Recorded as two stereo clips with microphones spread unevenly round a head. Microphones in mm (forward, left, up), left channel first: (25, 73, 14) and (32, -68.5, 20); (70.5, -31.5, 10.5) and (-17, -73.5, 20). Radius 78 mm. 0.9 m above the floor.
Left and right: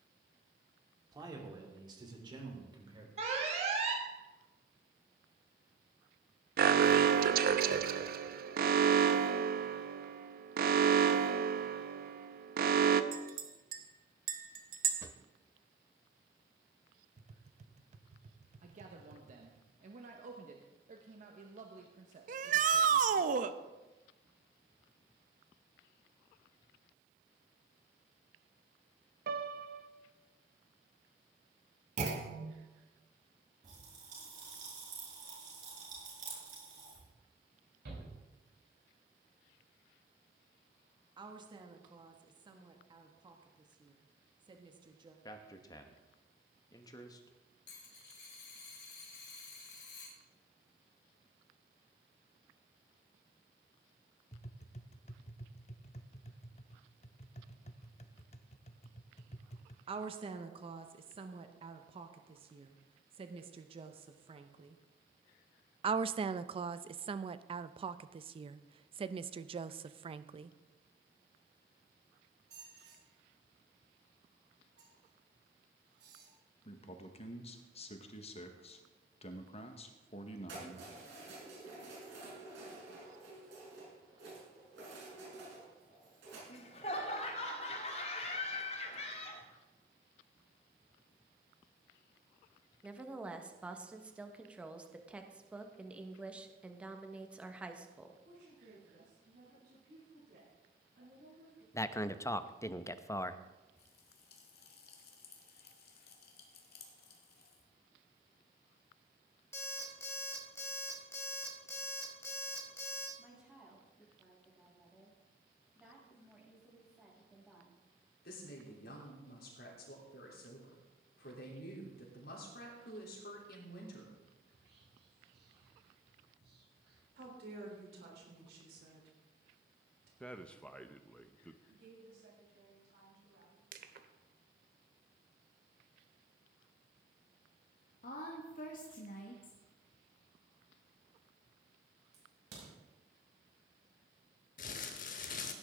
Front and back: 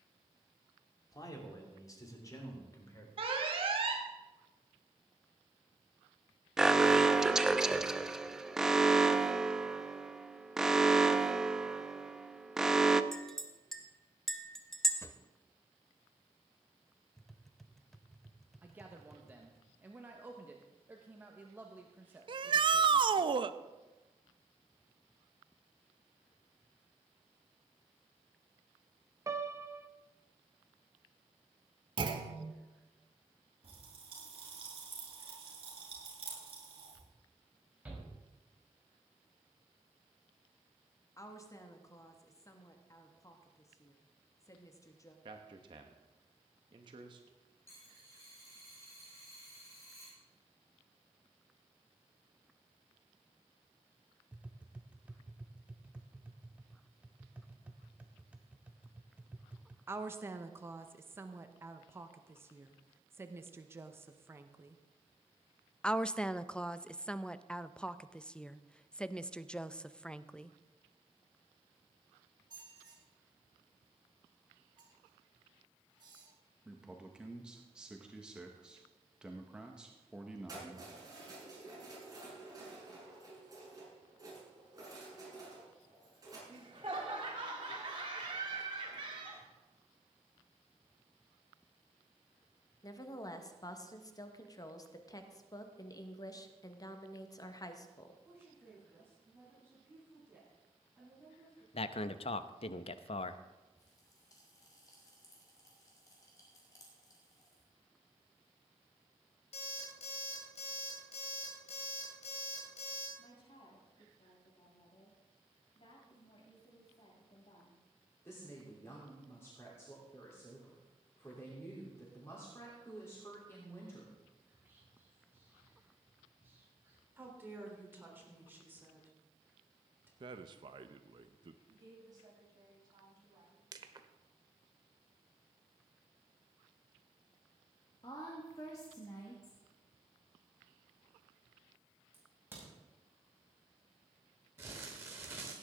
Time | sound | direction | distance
1.1 | a man speaking | 25° right | 2.5 m
3.2 | an alarm | 135° right | 1.8 m
6.6 | an alarm | 70° right | 0.7 m
13.1 | a clink | 60° right | 1.6 m
15.0 | a drawer | 30° right | 0.7 m
17.2 | tapping | 60° right | 0.9 m
18.6 | a man speaking | 85° right | 1.2 m
22.3 | a shout | 120° right | 0.7 m
29.3 | a piano | 95° right | 0.9 m
32.0 | a clunk | 130° right | 1.5 m
33.6 | a pop | 135° right | 6 m
37.9 | a shout | 80° right | 6.5 m
41.2 | a woman speaking | 30° right | 1.2 m
45.2 | a man speaking | 155° left | 1.1 m
47.7 | a dropped coin | 100° left | 2.5 m
54.3 | tapping | 130° left | 0.6 m
59.9 | a woman speaking | 100° right | 0.9 m
65.8 | a woman speaking | 50° right | 0.6 m
72.5 | a squeak | 115° right | 3 m
76.7 | a man speaking | 120° left | 1.2 m
80.5 | keys jangling | 105° right | 7 m
86.5 | laughter | 145° left | 1.9 m
92.8 | a woman speaking | 5° right | 1.3 m
98.2 | a woman speaking | 90° right | 8 m
101.7 | a man speaking | 25° left | 0.6 m
103.8 | a pop | 90° left | 1.7 m
109.5 | an alarm clock | 20° left | 3 m
113.2 | a woman speaking | 5° right | 6.5 m
118.2 | a woman speaking | 95° left | 3 m
124.5 | whispering | 85° right | 5 m
127.2 | a woman speaking | 85° right | 3.5 m
130.2 | a man speaking | 170° left | 0.7 m
131.7 | a woman speaking | 110° right | 7 m
133.7 | crushing | 120° right | 1.0 m
138.0 | a woman speaking | 80° left | 1.3 m
142.1 | a crack | 90° right | 5.5 m
144.6 | crumpling | 135° left | 1.0 m